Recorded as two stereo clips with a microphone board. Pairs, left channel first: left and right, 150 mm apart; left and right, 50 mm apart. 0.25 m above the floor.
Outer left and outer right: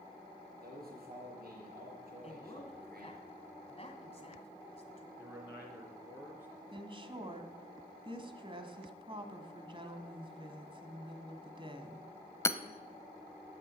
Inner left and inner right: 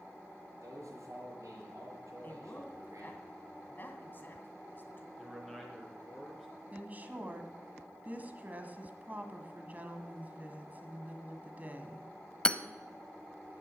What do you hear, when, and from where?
0.6 s a man speaking: 70° right (ahead or behind), 5.5 m
2.2 s a man speaking: 40° left (ahead or behind), 2 m
5.2 s a man speaking: 10° right (ahead or behind), 3 m
6.7 s a woman speaking: 35° right (ahead or behind), 1.4 m
12.4 s hammering: 20° left (ahead or behind), 0.6 m